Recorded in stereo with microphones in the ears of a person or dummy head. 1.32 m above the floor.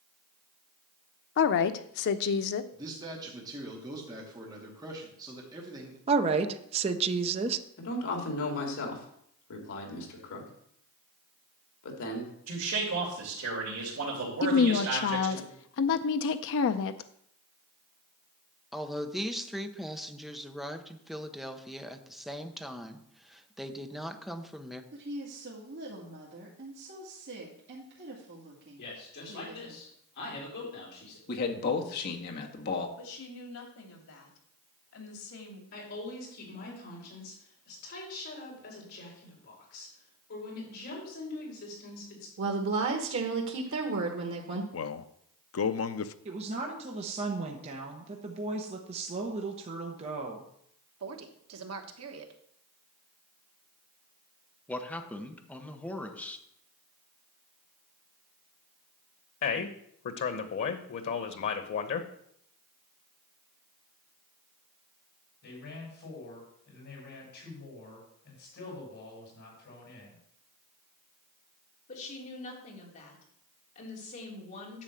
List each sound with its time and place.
1.4 s a woman speaking: 65° left (ahead or behind), 0.7 m
2.7 s a man speaking: 20° right (ahead or behind), 2 m
6.1 s a woman speaking: 35° right (ahead or behind), 0.8 m
7.8 s a man speaking: 75° left (ahead or behind), 2.5 m
12.5 s a man speaking: 85° right, 3 m
14.4 s a woman speaking: 70° left (ahead or behind), 0.5 m
18.7 s a woman speaking: 5° right (ahead or behind), 0.9 m
24.9 s a woman speaking: 65° right (ahead or behind), 2.5 m
28.8 s a man speaking: 60° left (ahead or behind), 4 m
31.3 s a man speaking: 55° left (ahead or behind), 1.7 m
33.0 s a woman speaking: 85° left, 2.5 m
35.7 s a woman speaking: 55° left (ahead or behind), 5.5 m
42.4 s a woman speaking: 75° right (ahead or behind), 1.2 m
44.7 s a man speaking: 70° left (ahead or behind), 0.6 m
46.2 s a woman speaking: 35° right (ahead or behind), 1.1 m
51.0 s a woman speaking: 80° right, 1.4 m
54.7 s a man speaking: 5° left (ahead or behind), 1.1 m
59.4 s a man speaking: 60° left (ahead or behind), 0.8 m
65.4 s a man speaking: 65° left (ahead or behind), 7 m
71.9 s a woman speaking: 40° left (ahead or behind), 3 m